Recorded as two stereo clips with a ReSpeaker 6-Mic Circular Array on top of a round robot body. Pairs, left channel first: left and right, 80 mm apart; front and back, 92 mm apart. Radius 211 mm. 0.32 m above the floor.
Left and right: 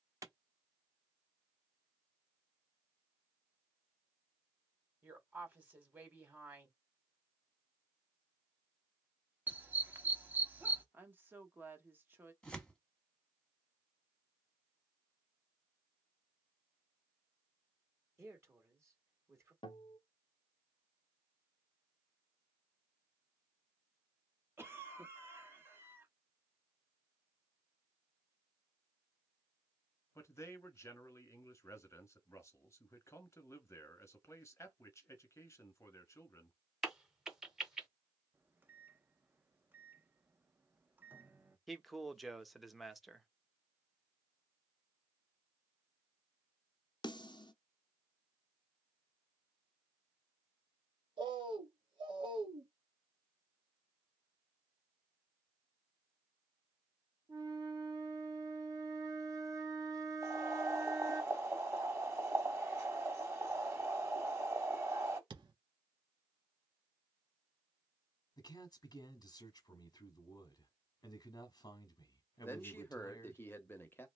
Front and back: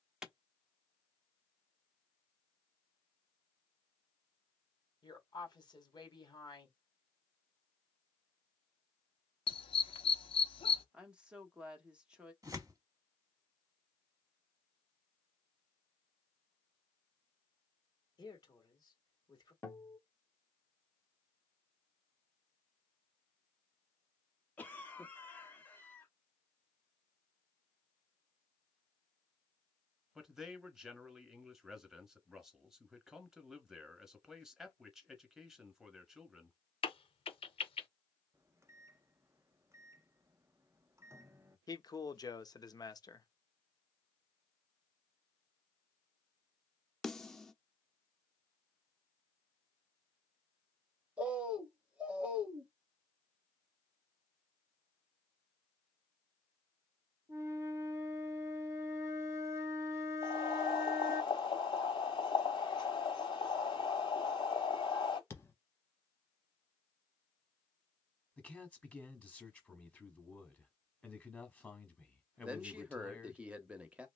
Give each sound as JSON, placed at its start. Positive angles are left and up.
{"t": 0.2, "sound": "a clap", "azimuth_deg": -100, "distance_m": 1.3}
{"t": 5.0, "sound": "a woman speaking", "azimuth_deg": -25, "distance_m": 2.0}
{"t": 9.5, "sound": "a dog barking", "azimuth_deg": -20, "distance_m": 0.8}
{"t": 10.9, "sound": "a woman speaking", "azimuth_deg": -115, "distance_m": 1.5}
{"t": 12.4, "sound": "tearing paper", "azimuth_deg": 165, "distance_m": 1.3}
{"t": 18.2, "sound": "a man speaking", "azimuth_deg": -35, "distance_m": 1.8}
{"t": 19.6, "sound": "a guitar", "azimuth_deg": 70, "distance_m": 0.7}
{"t": 24.6, "sound": "a cough", "azimuth_deg": -55, "distance_m": 1.7}
{"t": 30.1, "sound": "a man speaking", "azimuth_deg": 100, "distance_m": 1.7}
{"t": 36.8, "sound": "a crack", "azimuth_deg": -5, "distance_m": 0.9}
{"t": 38.3, "sound": "a microwave", "azimuth_deg": -140, "distance_m": 0.8}
{"t": 41.7, "sound": "a man speaking", "azimuth_deg": 0, "distance_m": 1.0}
{"t": 47.0, "sound": "a snare drum", "azimuth_deg": 85, "distance_m": 0.7}
{"t": 51.2, "sound": "a bird", "azimuth_deg": -100, "distance_m": 0.6}
{"t": 57.3, "sound": "a flute", "azimuth_deg": -125, "distance_m": 1.4}
{"t": 60.2, "sound": "boiling", "azimuth_deg": -30, "distance_m": 2.0}
{"t": 65.3, "sound": "a thud", "azimuth_deg": -65, "distance_m": 0.8}
{"t": 68.4, "sound": "a man speaking", "azimuth_deg": 75, "distance_m": 1.2}
{"t": 72.4, "sound": "a man speaking", "azimuth_deg": 115, "distance_m": 1.2}